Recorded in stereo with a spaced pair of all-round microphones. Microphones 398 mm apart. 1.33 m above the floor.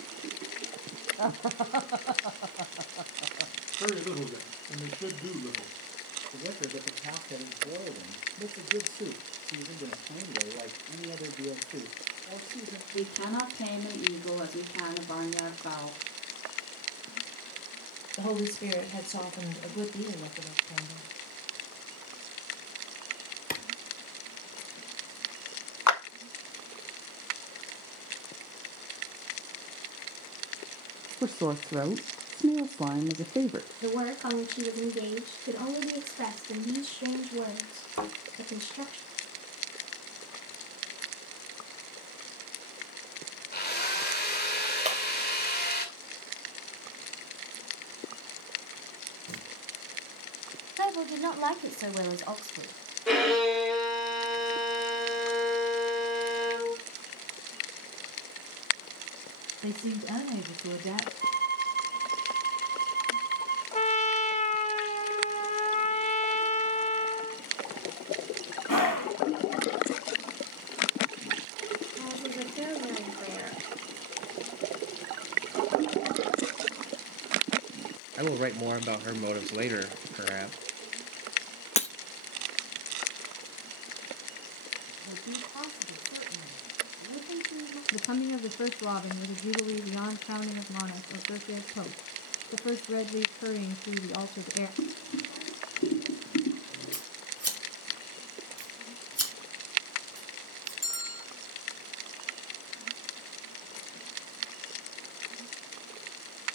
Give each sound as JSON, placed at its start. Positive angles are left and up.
{"t": 1.2, "sound": "laughter", "side_deg": -55, "distance_m": 0.7}
{"t": 3.8, "sound": "a man speaking", "side_deg": 15, "distance_m": 2.5}
{"t": 6.3, "sound": "a man speaking", "side_deg": -20, "distance_m": 2.0}
{"t": 12.9, "sound": "a woman speaking", "side_deg": 35, "distance_m": 3.0}
{"t": 18.2, "sound": "a woman speaking", "side_deg": 20, "distance_m": 2.5}
{"t": 23.5, "sound": "a clap", "side_deg": 20, "distance_m": 0.9}
{"t": 25.9, "sound": "a clap", "side_deg": 45, "distance_m": 0.9}
{"t": 31.2, "sound": "a woman speaking", "side_deg": -10, "distance_m": 0.6}
{"t": 33.8, "sound": "a woman speaking", "side_deg": -35, "distance_m": 2.0}
{"t": 38.0, "sound": "a thud", "side_deg": 45, "distance_m": 5.0}
{"t": 43.5, "sound": "a drill", "side_deg": 25, "distance_m": 2.0}
{"t": 44.9, "sound": "breaking glass", "side_deg": -20, "distance_m": 1.2}
{"t": 49.3, "sound": "singing", "side_deg": 55, "distance_m": 3.5}
{"t": 50.8, "sound": "a woman speaking", "side_deg": -65, "distance_m": 1.1}
{"t": 53.1, "sound": "a violin", "side_deg": 0, "distance_m": 2.5}
{"t": 59.6, "sound": "a woman speaking", "side_deg": -55, "distance_m": 1.3}
{"t": 61.2, "sound": "a violin", "side_deg": -25, "distance_m": 0.5}
{"t": 63.7, "sound": "a trumpet", "side_deg": 15, "distance_m": 1.0}
{"t": 68.7, "sound": "a scream", "side_deg": 55, "distance_m": 1.9}
{"t": 72.0, "sound": "a woman speaking", "side_deg": -10, "distance_m": 3.5}
{"t": 78.2, "sound": "a man speaking", "side_deg": -25, "distance_m": 0.6}
{"t": 81.8, "sound": "breaking glass", "side_deg": 15, "distance_m": 0.6}
{"t": 84.9, "sound": "a woman speaking", "side_deg": -60, "distance_m": 1.2}
{"t": 87.9, "sound": "a woman speaking", "side_deg": 45, "distance_m": 0.6}
{"t": 94.8, "sound": "boiling", "side_deg": 55, "distance_m": 2.5}
{"t": 96.9, "sound": "scissors", "side_deg": -35, "distance_m": 1.9}
{"t": 100.8, "sound": "a bell", "side_deg": -30, "distance_m": 1.7}